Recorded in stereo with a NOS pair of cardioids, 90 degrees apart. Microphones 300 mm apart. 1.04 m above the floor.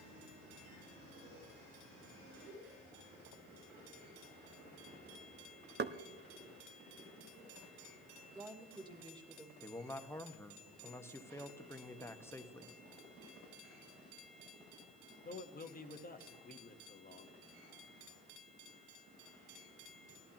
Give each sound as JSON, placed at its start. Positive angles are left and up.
{"t": 5.8, "sound": "knocking", "azimuth_deg": -35, "distance_m": 0.9}
{"t": 8.3, "sound": "a woman speaking", "azimuth_deg": -15, "distance_m": 2.5}
{"t": 9.6, "sound": "a man speaking", "azimuth_deg": 10, "distance_m": 1.3}
{"t": 15.2, "sound": "a man speaking", "azimuth_deg": 30, "distance_m": 1.2}